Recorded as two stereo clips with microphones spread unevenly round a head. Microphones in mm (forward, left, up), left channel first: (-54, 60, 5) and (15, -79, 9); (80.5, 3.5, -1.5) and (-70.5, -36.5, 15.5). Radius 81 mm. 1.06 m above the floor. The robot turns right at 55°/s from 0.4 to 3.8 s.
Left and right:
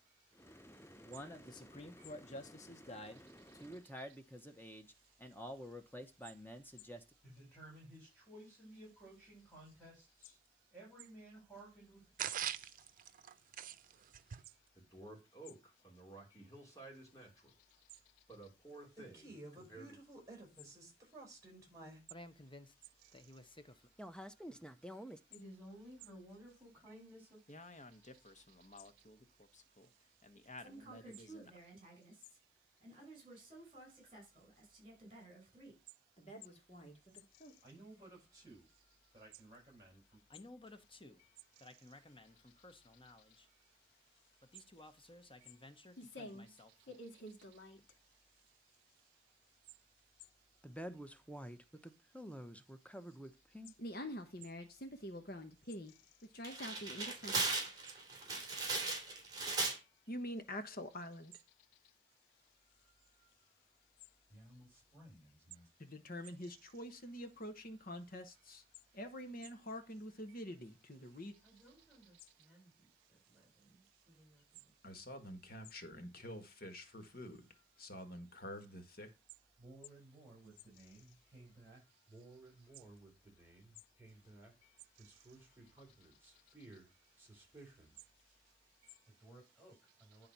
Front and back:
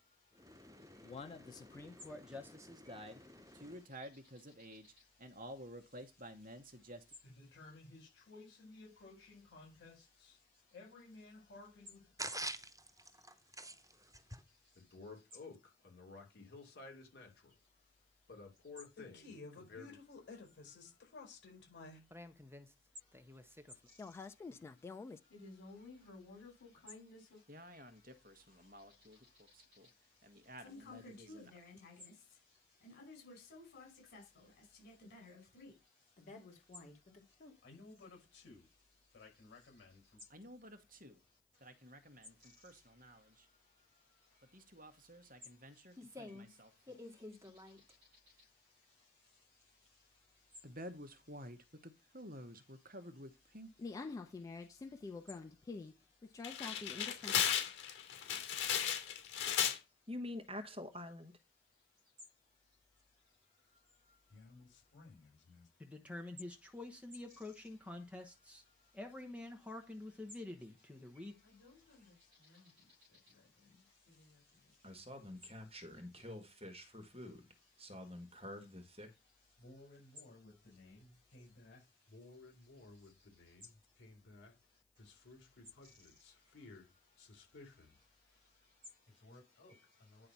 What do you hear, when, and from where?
1.0 s a man speaking: 35° left, 0.8 m; by 7.1 s 170° right, 0.8 m
7.2 s a man speaking: 35° left, 5 m
12.2 s a splash: 95° right, 0.6 m
14.8 s a man speaking: 45° left, 3 m
19.0 s a woman speaking: 10° left, 5 m
22.1 s a man speaking: 120° left, 0.8 m
24.0 s a woman speaking: 45° left, 0.6 m
25.3 s a woman speaking: 15° left, 6 m
27.5 s a man speaking: 155° left, 1.0 m
30.6 s a woman speaking: straight ahead, 5 m
36.2 s a woman speaking: 60° left, 2.5 m
37.6 s a man speaking: 10° left, 6 m
40.3 s a man speaking: 165° left, 1.1 m
46.0 s a woman speaking: 120° left, 1.8 m
50.6 s a woman speaking: 165° right, 0.9 m
53.8 s a woman speaking: 85° left, 0.8 m
56.4 s tearing paper: 5° left, 3 m
60.1 s a woman speaking: 135° left, 1.1 m
64.3 s a man speaking: 15° left, 6.5 m
65.8 s a man speaking: 110° left, 1.1 m
71.4 s a woman speaking: 20° left, 6.5 m
74.8 s a man speaking: 135° left, 1.7 m
79.6 s a man speaking: 10° left, 5.5 m
82.1 s a man speaking: 15° left, 3.5 m
89.1 s a man speaking: 20° left, 7 m